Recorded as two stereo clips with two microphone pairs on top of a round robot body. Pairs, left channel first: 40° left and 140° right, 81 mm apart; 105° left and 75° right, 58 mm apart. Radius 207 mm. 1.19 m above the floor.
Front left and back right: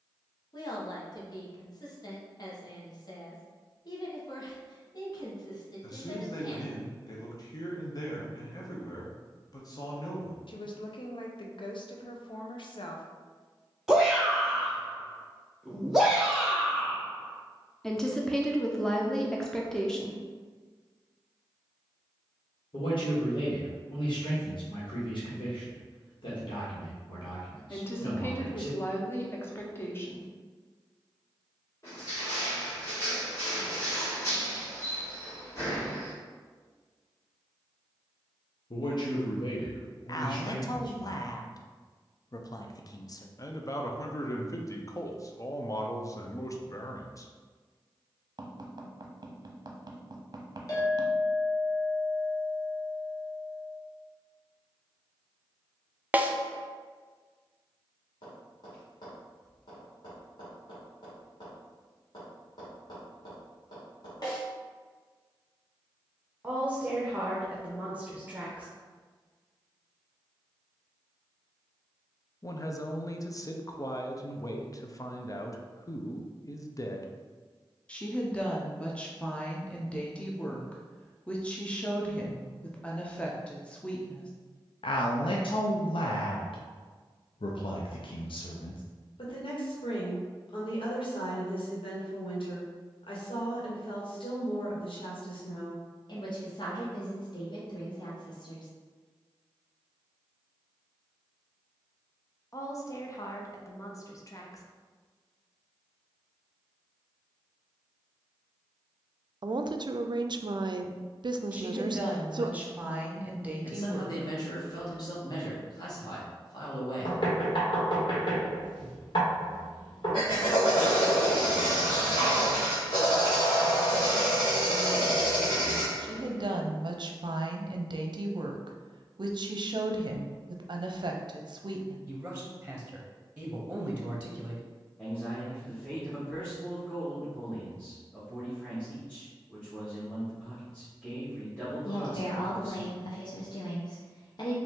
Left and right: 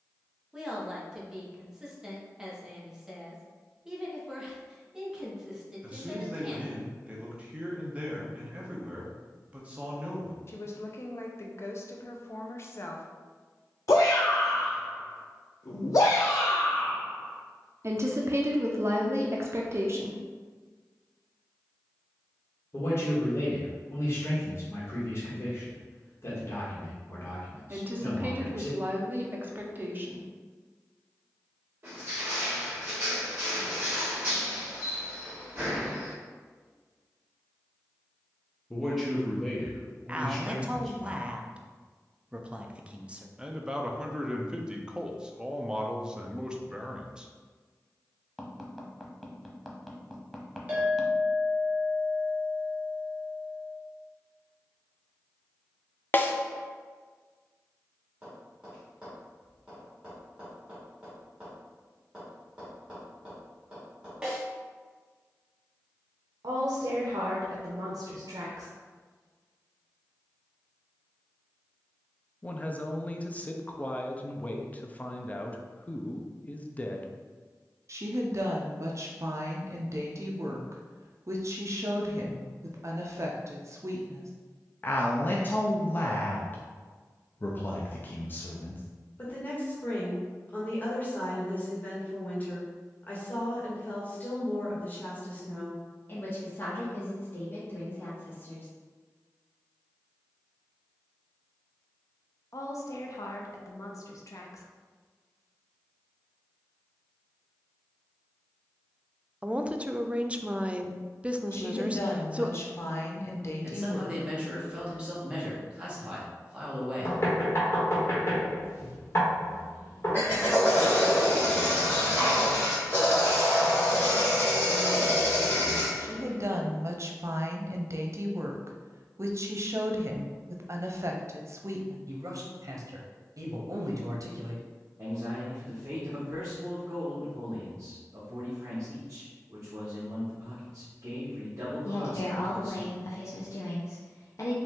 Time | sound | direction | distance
0.5 | a woman speaking | 10° left | 1.4 m
5.8 | a man speaking | 5° right | 0.8 m
10.5 | a woman speaking | 60° left | 0.7 m
13.9 | a shout | 135° left | 0.7 m
17.8 | a woman speaking | 35° right | 0.7 m
22.7 | a man speaking | 60° left | 1.4 m
27.7 | a woman speaking | 15° right | 1.0 m
31.8 | crushing | 20° right | 2.0 m
38.7 | a man speaking | 20° left | 1.0 m
40.1 | a man speaking | straight ahead | 0.6 m
43.4 | a man speaking | 5° left | 0.7 m
48.4 | tapping | 170° right | 0.9 m
50.7 | a clink | 5° right | 1.3 m
56.1 | a snare drum | 145° left | 0.8 m
58.2 | tapping | straight ahead | 1.4 m
64.2 | a snare drum | straight ahead | 1.8 m
66.4 | a woman speaking | 65° right | 0.6 m
72.4 | a man speaking | 55° left | 0.8 m
77.9 | a woman speaking | 35° right | 0.6 m
84.8 | a man speaking | 50° left | 0.6 m
89.2 | a woman speaking | 45° left | 1.5 m
96.1 | a woman speaking | 60° left | 1.3 m
102.5 | a woman speaking | 85° left | 1.0 m
109.4 | a woman speaking | 145° right | 0.5 m
111.5 | a woman speaking | 145° left | 1.0 m
113.6 | a man speaking | straight ahead | 1.3 m
117.0 | knocking | 65° left | 1.4 m
120.1 | a drill | 45° left | 0.7 m
126.0 | a woman speaking | 115° right | 0.6 m
132.1 | a man speaking | 65° right | 1.0 m
135.0 | a man speaking | 40° right | 1.6 m
141.8 | a woman speaking | 75° left | 0.7 m